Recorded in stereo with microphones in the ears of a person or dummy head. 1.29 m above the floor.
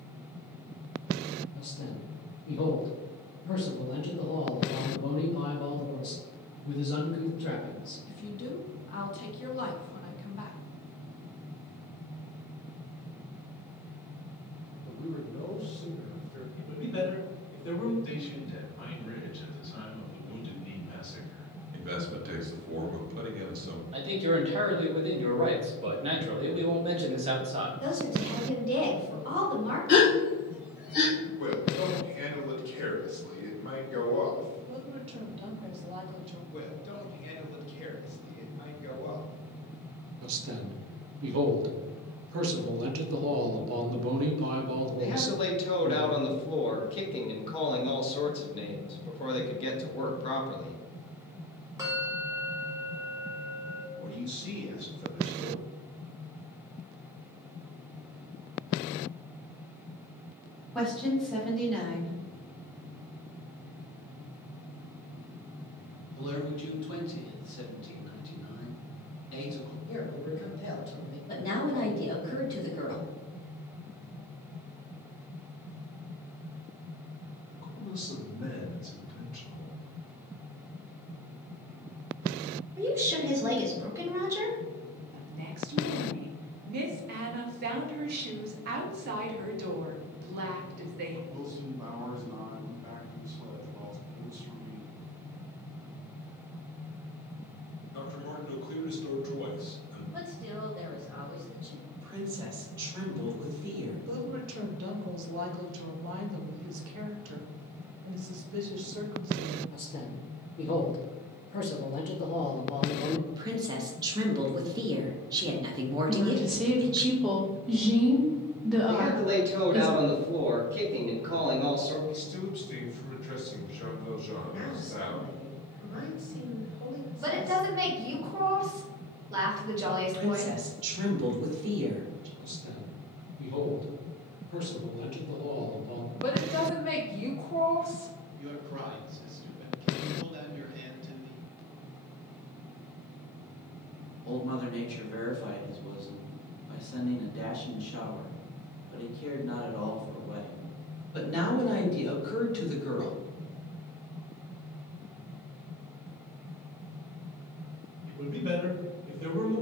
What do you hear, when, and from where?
1.6 s a man speaking: 75° left (ahead or behind), 0.7 m
8.1 s a woman speaking: 50° left (ahead or behind), 0.7 m
14.8 s a man speaking: 75° left (ahead or behind), 0.8 m
16.6 s a man speaking: 70° left (ahead or behind), 1.3 m
18.0 s a man speaking: 65° left (ahead or behind), 1.6 m
21.7 s a man speaking: 45° right (ahead or behind), 0.7 m
23.9 s a man speaking: 35° right (ahead or behind), 0.6 m
27.8 s a woman speaking: 50° left (ahead or behind), 1.6 m
29.9 s a gasp: 60° left (ahead or behind), 0.9 m
31.4 s a man speaking: 60° left (ahead or behind), 1.1 m
34.7 s a woman speaking: 35° right (ahead or behind), 0.7 m
36.5 s a man speaking: 40° left (ahead or behind), 0.8 m
40.2 s a man speaking: 70° right (ahead or behind), 0.5 m
45.0 s a man speaking: 30° left (ahead or behind), 0.6 m
51.8 s a bell: 15° right (ahead or behind), 0.5 m
54.0 s a man speaking: 50° left (ahead or behind), 1.4 m
60.8 s a woman speaking: 5° left (ahead or behind), 0.9 m
66.2 s a man speaking: 70° left (ahead or behind), 1.2 m
69.9 s a man speaking: 60° left (ahead or behind), 0.8 m
71.3 s a woman speaking: 30° left (ahead or behind), 1.1 m
77.5 s a man speaking: 40° left (ahead or behind), 0.7 m
82.8 s a woman speaking: 15° right (ahead or behind), 0.5 m
85.1 s a woman speaking: 60° right (ahead or behind), 0.5 m
91.3 s a man speaking: 15° right (ahead or behind), 0.6 m
97.9 s a man speaking: 50° left (ahead or behind), 1.1 m
100.1 s a woman speaking: 10° right (ahead or behind), 0.5 m
101.9 s a woman speaking: 20° right (ahead or behind), 0.6 m
104.1 s a woman speaking: 80° right, 0.6 m
109.7 s a man speaking: 45° left (ahead or behind), 0.7 m
113.3 s a woman speaking: 15° right (ahead or behind), 0.5 m
116.1 s a woman speaking: 5° right (ahead or behind), 0.6 m
118.9 s a man speaking: 15° right (ahead or behind), 1.1 m
122.1 s a man speaking: 45° left (ahead or behind), 1.5 m
124.4 s a woman speaking: 70° left (ahead or behind), 1.6 m
127.2 s a woman speaking: 15° right (ahead or behind), 0.8 m
130.0 s a woman speaking: 60° right (ahead or behind), 0.5 m
132.4 s a man speaking: 35° left (ahead or behind), 1.1 m
136.2 s a woman speaking: 40° left (ahead or behind), 0.8 m
138.4 s a man speaking: 45° right (ahead or behind), 0.6 m
144.2 s a man speaking: 70° left (ahead or behind), 1.1 m
151.1 s a woman speaking: 60° left (ahead or behind), 1.4 m
158.1 s a man speaking: 20° right (ahead or behind), 0.8 m